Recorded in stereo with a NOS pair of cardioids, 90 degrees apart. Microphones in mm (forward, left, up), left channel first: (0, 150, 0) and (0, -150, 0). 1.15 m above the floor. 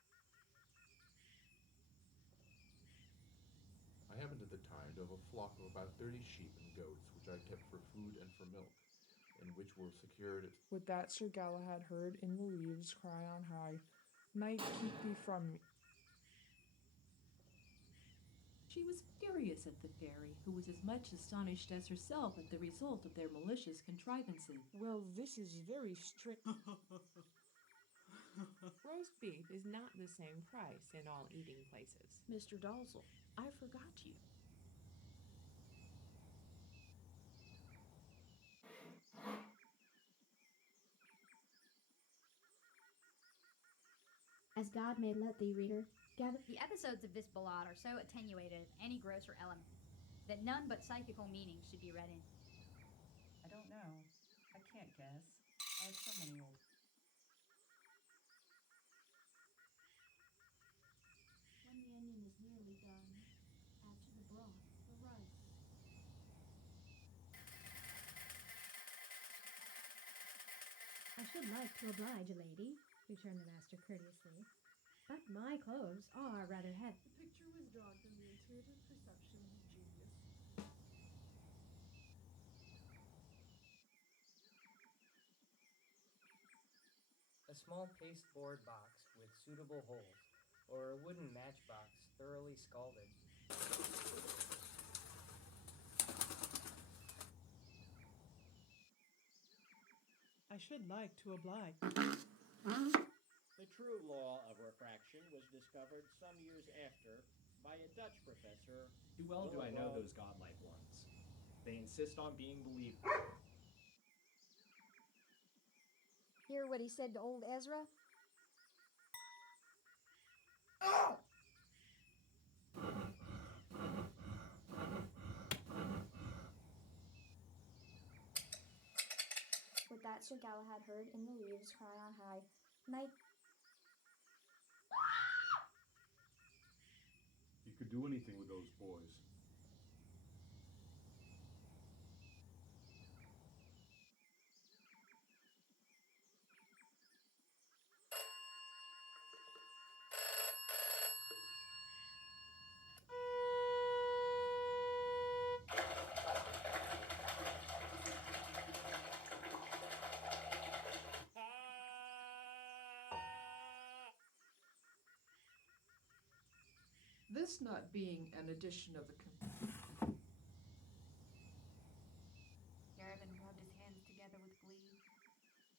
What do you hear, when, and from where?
4.1 s a man speaking: 20° left, 1.8 m
10.7 s a woman speaking: 30° left, 0.7 m
14.6 s an explosion: 20° right, 1.4 m
18.7 s a woman speaking: 60° left, 1.4 m
24.7 s a woman speaking: 20° right, 0.6 m
26.4 s laughter: 55° left, 0.9 m
28.8 s a woman speaking: 25° right, 1.0 m
32.3 s a woman speaking: 50° left, 0.8 m
38.6 s sawing: 5° left, 1.0 m
44.6 s a woman speaking: 45° left, 0.8 m
46.5 s a woman speaking: 55° left, 1.0 m
53.4 s a woman speaking: 5° left, 2.5 m
55.6 s a dropped coin: straight ahead, 2.5 m
61.6 s a woman speaking: 55° right, 1.5 m
67.3 s a camera shutter: 30° left, 1.3 m
71.2 s a woman speaking: 40° right, 0.7 m
77.0 s a woman speaking: 45° right, 1.7 m
80.6 s a snare drum: 65° left, 0.7 m
87.5 s a man speaking: 15° left, 1.9 m
93.5 s a bird: 65° left, 0.9 m
100.5 s a woman speaking: 25° left, 0.9 m
101.8 s chopping: 55° right, 0.8 m
103.6 s a man speaking: 25° right, 1.4 m
109.2 s a man speaking: 60° left, 1.3 m
113.0 s a dog barking: 5° right, 2 m
116.5 s a woman speaking: 15° left, 0.5 m
119.1 s a clink: 5° left, 2.5 m
120.8 s a shout: 30° left, 1.9 m
122.7 s breathing: 60° right, 1.4 m
125.5 s a clap: 55° left, 1.6 m
128.3 s scissors: 5° left, 2.5 m
129.9 s a woman speaking: 10° right, 1.7 m
134.9 s a scream: 40° left, 1.7 m
137.7 s a man speaking: 10° right, 1.4 m
148.1 s a phone ringing: 5° left, 2.5 m
153.1 s a violin: straight ahead, 1.4 m
155.7 s a splash: 5° left, 2.5 m
161.3 s singing: 70° right, 0.9 m
163.1 s a piano: 5° left, 2 m
167.3 s a woman speaking: 60° right, 1.6 m
169.4 s a drawer: 5° left, 0.6 m
173.0 s a woman speaking: 5° left, 2.5 m